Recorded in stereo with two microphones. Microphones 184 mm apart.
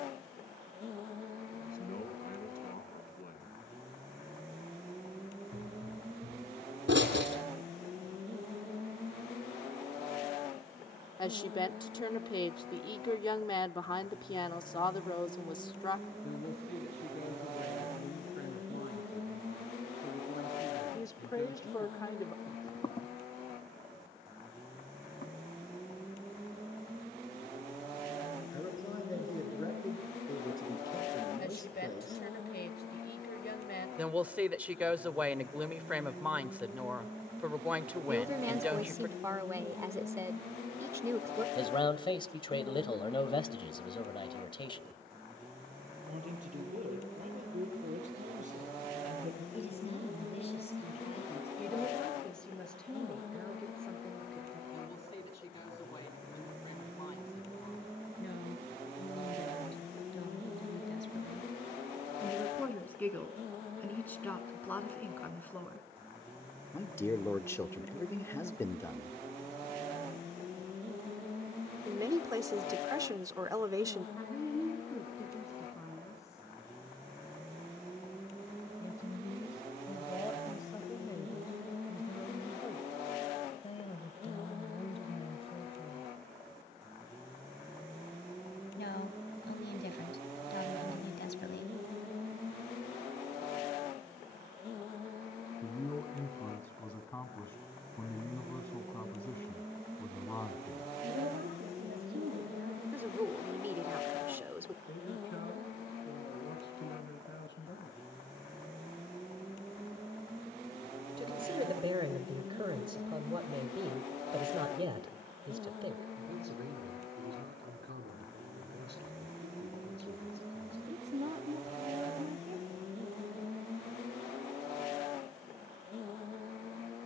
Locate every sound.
1.5 s a man speaking: 55° left (ahead or behind), 5 m
5.5 s a pop: 85° right, 3.5 m
11.2 s a woman speaking: 25° left (ahead or behind), 1.0 m
16.2 s a woman speaking: 65° left (ahead or behind), 5.5 m
20.9 s a woman speaking: 20° left (ahead or behind), 1.0 m
22.5 s footsteps: 20° left (ahead or behind), 1.0 m; by 27.6 s 65° left (ahead or behind), 3.5 m
28.5 s a man speaking: 20° left (ahead or behind), 6 m
31.4 s a woman speaking: 60° left (ahead or behind), 2.5 m
34.0 s a woman speaking: 5° right (ahead or behind), 1.2 m
38.1 s a woman speaking: 15° right (ahead or behind), 1.0 m
41.5 s a man speaking: 25° left (ahead or behind), 2 m
46.1 s a man speaking: 40° right (ahead or behind), 9.5 m
49.5 s a woman speaking: 30° left (ahead or behind), 8.5 m
51.6 s a woman speaking: 5° left (ahead or behind), 7 m
54.7 s a woman speaking: 35° left (ahead or behind), 4 m
58.2 s a woman speaking: 75° left (ahead or behind), 6.5 m
62.2 s a woman speaking: 10° left (ahead or behind), 4.5 m
66.7 s a man speaking: 15° left (ahead or behind), 1.3 m
71.9 s a woman speaking: 20° right (ahead or behind), 0.9 m
74.2 s a woman speaking: 15° left (ahead or behind), 5 m
78.8 s a woman speaking: 20° left (ahead or behind), 1.9 m
83.6 s a woman speaking: 35° left (ahead or behind), 2.5 m
88.8 s a woman speaking: 65° left (ahead or behind), 3 m
95.6 s a man speaking: 15° left (ahead or behind), 3 m
101.0 s a woman speaking: 55° right (ahead or behind), 8.5 m
102.9 s a woman speaking: 10° right (ahead or behind), 1.1 m
104.9 s a man speaking: 75° left (ahead or behind), 4 m
111.2 s a man speaking: 25° right (ahead or behind), 2 m
116.2 s a man speaking: 65° right (ahead or behind), 6 m
120.9 s a woman speaking: 35° right (ahead or behind), 1.0 m